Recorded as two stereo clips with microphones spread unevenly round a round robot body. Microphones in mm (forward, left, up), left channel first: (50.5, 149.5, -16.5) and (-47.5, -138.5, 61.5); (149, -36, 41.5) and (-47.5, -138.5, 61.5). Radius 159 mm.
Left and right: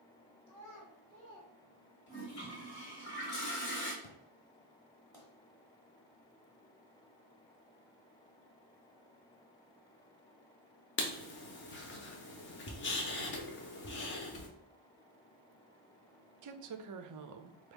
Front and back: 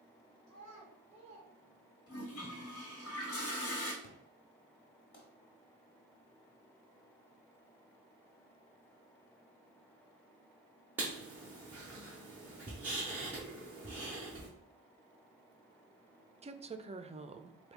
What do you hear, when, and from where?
0.5 s a child speaking: 100° left, 1.0 m; by 1.5 s 150° left, 1.3 m
2.1 s a toilet flushing: 15° left, 1.5 m
4.0 s an explosion: 15° right, 1.6 m
11.0 s writing: 130° left, 0.7 m
16.4 s a woman speaking: 90° right, 0.6 m